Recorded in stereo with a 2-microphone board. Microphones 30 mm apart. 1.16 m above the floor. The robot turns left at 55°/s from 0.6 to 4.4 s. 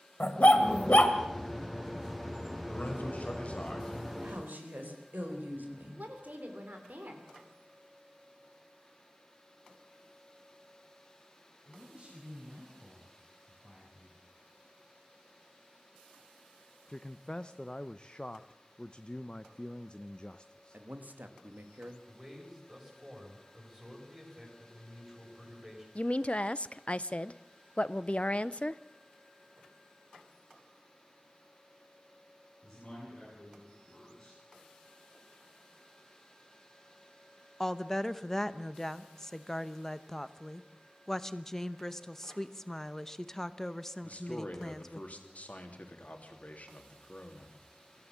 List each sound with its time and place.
0.2 s a dog barking: 95° left, 1.8 m; by 1.1 s 65° left, 1.8 m
2.7 s a man speaking: 85° left, 5.5 m; by 3.9 s 20° left, 5.5 m
4.2 s a woman speaking: 80° right, 4 m; by 6.0 s 90° right, 4 m
5.9 s a woman speaking: 65° right (ahead or behind), 4 m
11.6 s a man speaking: 35° right (ahead or behind), 6 m
16.9 s a man speaking: 30° left (ahead or behind), 0.5 m
20.7 s a man speaking: 75° right (ahead or behind), 1.9 m
22.1 s a man speaking: 15° right (ahead or behind), 7 m
25.9 s a woman speaking: 45° left (ahead or behind), 0.6 m
32.6 s a man speaking: 5° left (ahead or behind), 10 m
37.6 s a woman speaking: 15° left (ahead or behind), 0.9 m
44.0 s a man speaking: 55° left (ahead or behind), 3 m